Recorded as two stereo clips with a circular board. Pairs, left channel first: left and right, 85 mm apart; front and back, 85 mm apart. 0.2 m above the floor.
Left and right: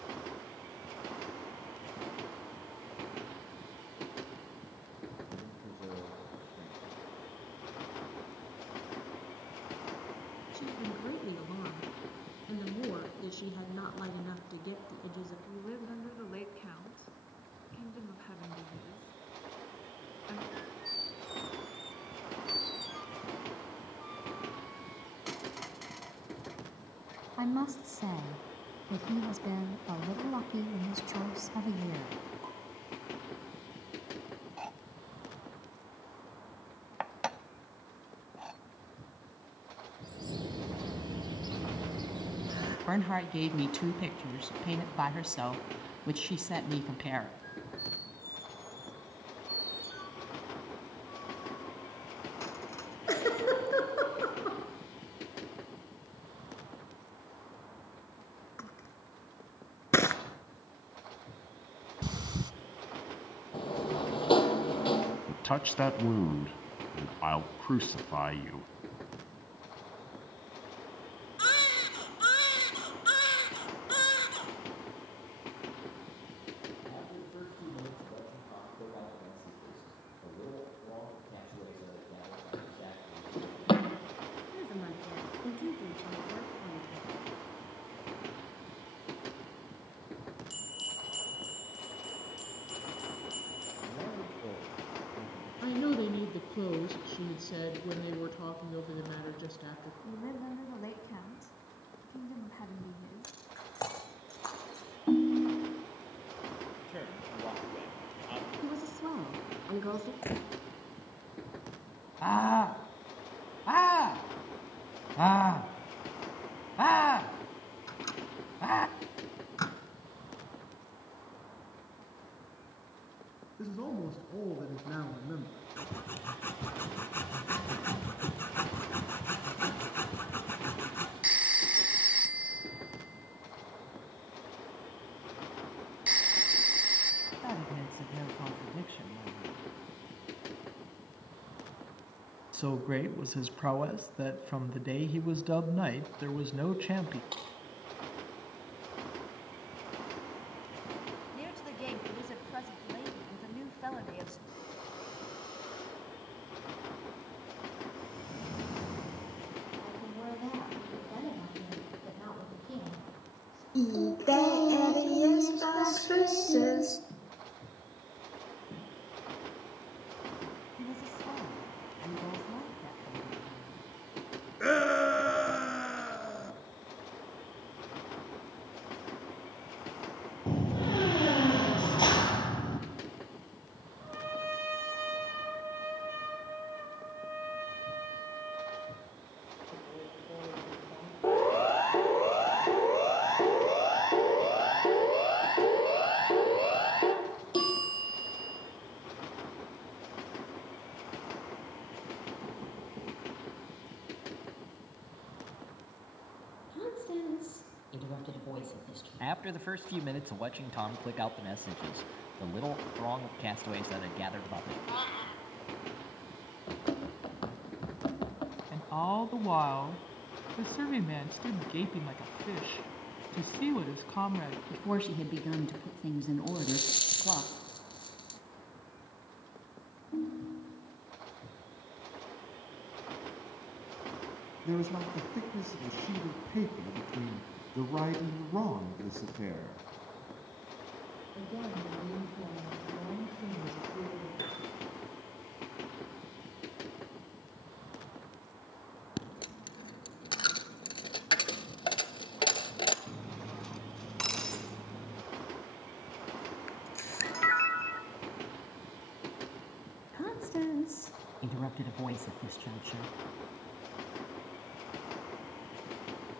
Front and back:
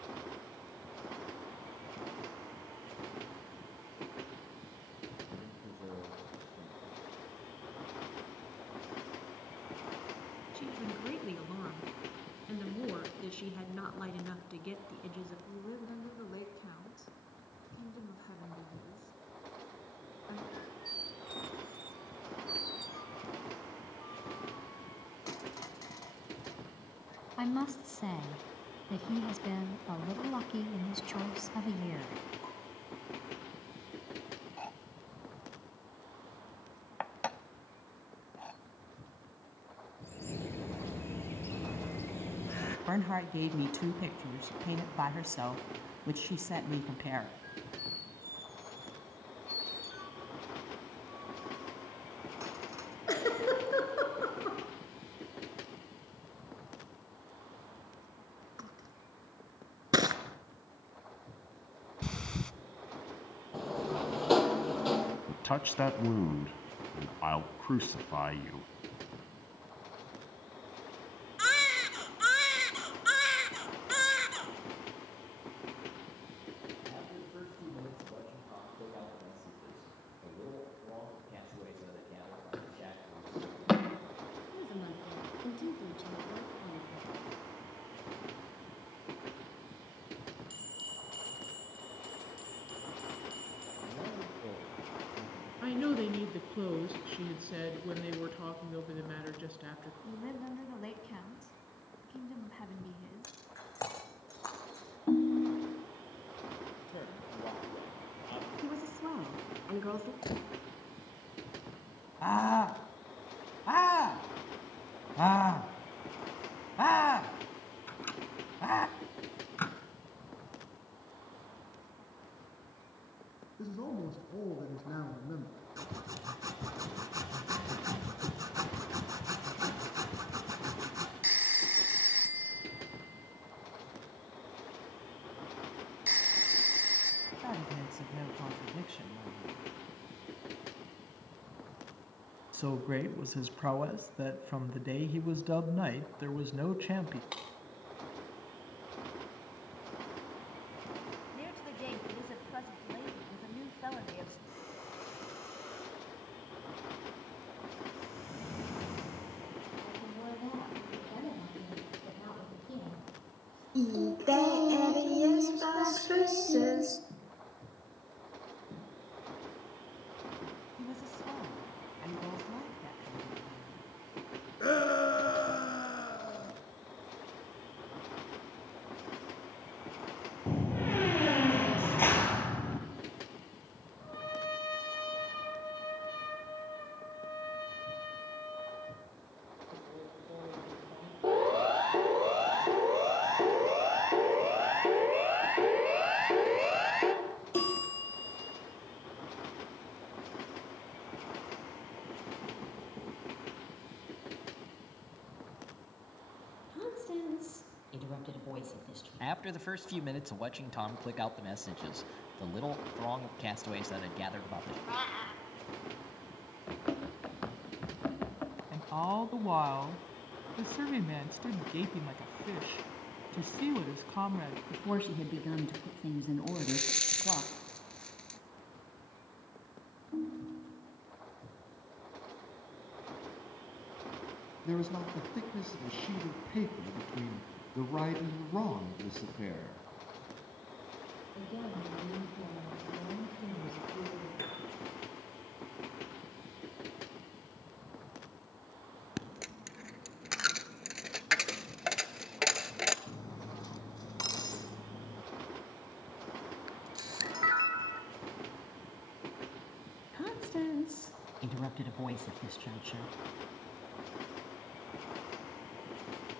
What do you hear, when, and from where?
5.3 s a man speaking: 120° right, 3 m; by 7.1 s 165° right, 3.5 m
10.5 s a woman speaking: 75° left, 2.5 m
15.5 s a woman speaking: 20° left, 2.5 m
20.5 s a squeak: straight ahead, 0.7 m
27.4 s a woman speaking: 80° right, 1.3 m
32.4 s a pop: 50° right, 6 m
34.6 s cutlery clinking: 30° right, 0.5 m
40.0 s a bird: 60° right, 1.8 m
42.9 s a woman speaking: 160° right, 1.3 m
47.4 s a squeak: 135° left, 1.6 m
53.1 s a giggle: 45° left, 3 m
58.6 s crushing: 145° left, 1.3 m
62.0 s breathing: 80° right, 0.6 m
63.5 s a sliding door: 90° left, 2 m
65.3 s a man speaking: 40° left, 1.0 m
71.4 s a baby crying: 95° left, 1.5 m
76.8 s a man speaking: 120° left, 7 m
82.5 s a drawer: 95° left, 3 m
84.5 s a woman speaking: 20° left, 3 m
90.5 s a bell: 175° right, 6.5 m
93.8 s a man speaking: 150° left, 3 m
95.6 s a woman speaking: 110° left, 2.5 m
100.0 s a woman speaking: 75° left, 1.7 m
103.2 s breaking glass: 45° left, 5.5 m
105.1 s a ringtone: 15° left, 0.6 m
106.8 s a man speaking: 10° right, 3.5 m
108.6 s a woman speaking: 125° right, 2.5 m
110.2 s a gunshot: 25° left, 1.6 m
112.2 s a scream: 40° left, 1.1 m
117.9 s a microwave: 60° left, 1.8 m
123.6 s a man speaking: 10° left, 3 m
125.8 s sawing: 145° left, 2 m
131.2 s a phone ringing: 145° right, 0.9 m
137.4 s a woman speaking: 115° left, 1.2 m
142.5 s a man speaking: 145° right, 1.2 m
147.3 s breaking glass: 105° right, 6.5 m
151.3 s a woman speaking: 25° left, 1.6 m
154.5 s breathing: 60° left, 6.5 m
159.8 s a woman speaking: straight ahead, 9 m
163.8 s singing: 135° left, 1.0 m
167.1 s footsteps: 135° left, 7.5 m; by 170.6 s 155° left, 8 m
170.8 s a woman speaking: 95° left, 1.8 m
174.6 s a shout: 10° left, 2.5 m
180.5 s a door slam: 65° left, 3 m
184.0 s a trumpet: 30° right, 5.5 m
189.7 s a woman speaking: straight behind, 6.5 m
191.2 s a siren: 150° left, 5 m; by 197.2 s 90° left, 3 m
197.5 s a bell: 65° left, 4.5 m
202.4 s knocking: 105° right, 9 m
206.7 s a woman speaking: 85° left, 7.5 m
209.2 s a man speaking: 105° right, 1.0 m
214.9 s a cat meowing: 80° left, 1.8 m
216.7 s running footsteps: 80° left, 3 m; by 218.6 s 65° left, 2 m
218.7 s a woman speaking: 140° left, 1.1 m
224.7 s a woman speaking: 35° left, 1.3 m
226.5 s a rattle: 80° left, 0.9 m
230.1 s a ringtone: 115° left, 9.5 m
234.7 s a man speaking: 70° right, 1.8 m
241.3 s a woman speaking: 10° right, 8 m
244.4 s a piano: 50° left, 3.5 m
249.2 s a dropped coin: 95° left, 1.0 m
253.1 s cutlery clinking: 10° left, 1.2 m
256.7 s a camera shutter: 145° left, 1.5 m
260.1 s a woman speaking: 65° left, 1.1 m